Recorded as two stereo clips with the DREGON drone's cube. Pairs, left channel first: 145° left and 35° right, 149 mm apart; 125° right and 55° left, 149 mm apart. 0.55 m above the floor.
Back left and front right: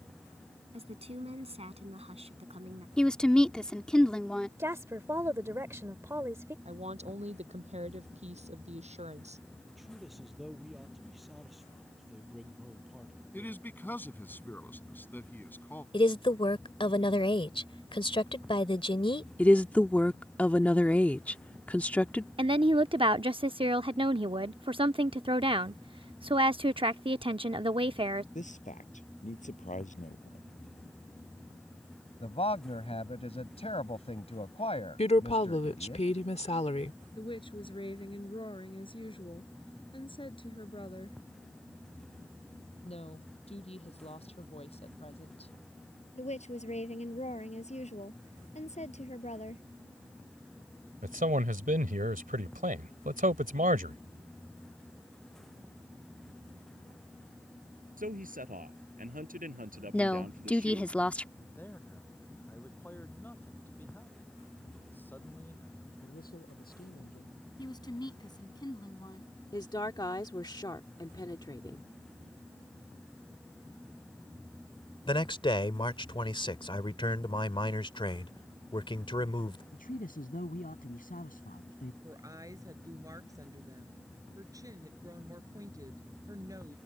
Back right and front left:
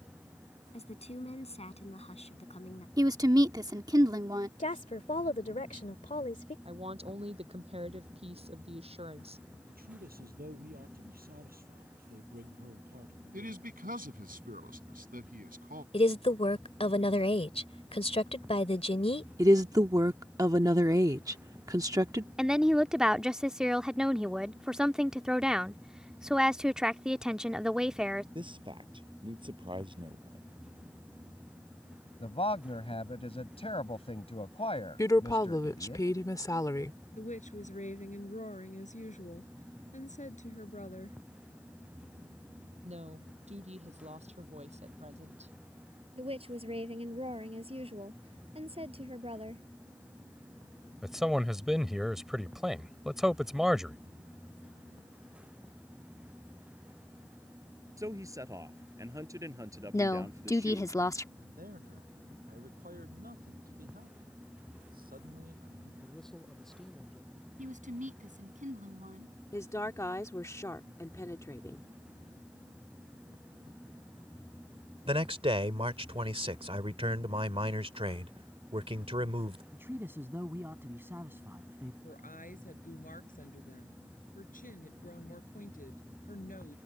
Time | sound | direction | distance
0.7 | a woman speaking | 80° right | ?
3.0 | a woman speaking | 70° left | ?
4.6 | a woman speaking | 105° right | ?
6.7 | a woman speaking | 10° left | ?
9.7 | a man speaking | 55° left | ?
13.3 | a man speaking | 70° left | ?
15.9 | a woman speaking | 165° right | ?
19.4 | a woman speaking | 80° left | ?
22.4 | a woman speaking | 25° right | ?
28.4 | a man speaking | 110° left | ?
32.2 | a man speaking | 170° right | ?
35.0 | a woman speaking | 175° left | ?
37.1 | a woman speaking | 160° right | ?
42.8 | a woman speaking | 100° left | ?
46.1 | a woman speaking | 105° left | ?
51.0 | a man speaking | 30° right | ?
58.0 | a man speaking | 10° right | ?
59.9 | a woman speaking | 145° right | ?
61.4 | a man speaking | 70° left | ?
66.0 | a man speaking | 150° left | ?
67.6 | a woman speaking | 85° left | ?
69.5 | a woman speaking | straight behind | ?
75.1 | a man speaking | 100° left | ?
79.7 | a man speaking | 130° left | ?
82.0 | a woman speaking | 100° right | ?